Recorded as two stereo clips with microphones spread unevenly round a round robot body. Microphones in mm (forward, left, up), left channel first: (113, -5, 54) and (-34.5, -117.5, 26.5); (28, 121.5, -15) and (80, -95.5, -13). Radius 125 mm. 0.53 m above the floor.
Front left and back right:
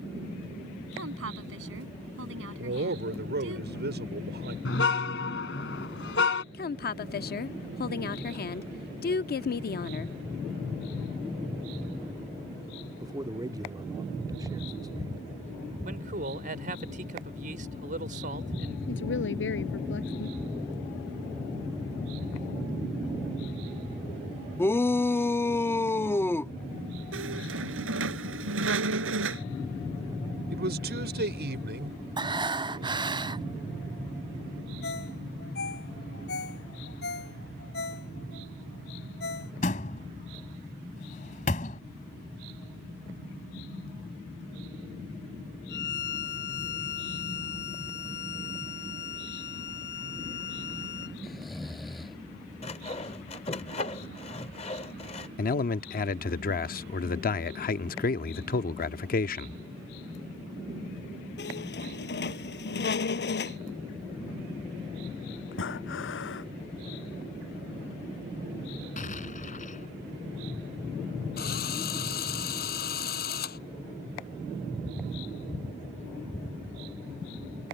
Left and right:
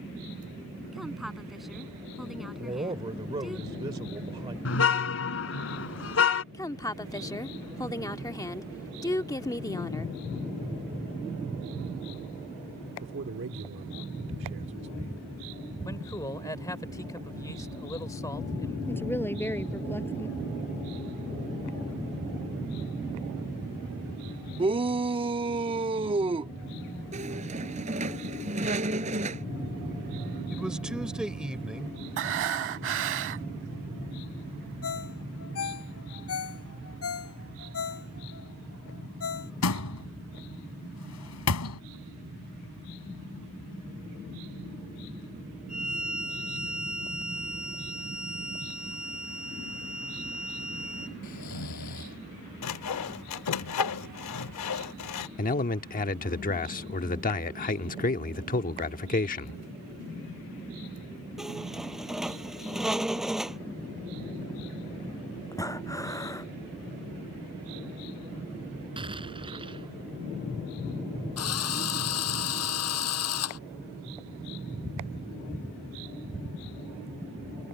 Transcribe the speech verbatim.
I'm Papa Fisher, holding out her hand. Moreover, the road Do... is visible behind me. Come, Papa Fisher, holding out her hand. Do give me the honor. Before the regular allotment of shares was made. When cool, add half a teacup of yeast, a little salt, and... It's really very perplexing. Ooh! It was Tuesday evening. An element added to the dress or to the diet heightens greatly the total gratification.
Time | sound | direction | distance
0.9 | a woman speaking | 165° right | ?
2.6 | a man speaking | 145° right | ?
4.7 | a car horn | 80° left | ?
6.5 | a woman speaking | 35° left | ?
13.0 | a man speaking | 85° right | ?
15.8 | a man speaking | straight behind | ?
18.9 | a woman speaking | 25° left | ?
24.6 | a shout | 45° right | ?
27.1 | a squeak | 140° right | ?
30.5 | a man speaking | 165° right | ?
32.2 | breathing | 75° right | ?
34.8 | a ringtone | 85° left | ?
39.6 | a door slam | 95° left | ?
45.7 | a violin | 10° left | ?
51.2 | snoring | 125° left | ?
52.6 | sawing | 105° left | ?
55.4 | a man speaking | 70° left | ?
61.4 | a squeak | 10° left | ?
65.5 | breathing | 30° left | ?
69.0 | an explosion | 10° right | ?
71.4 | a drill | 90° left | ?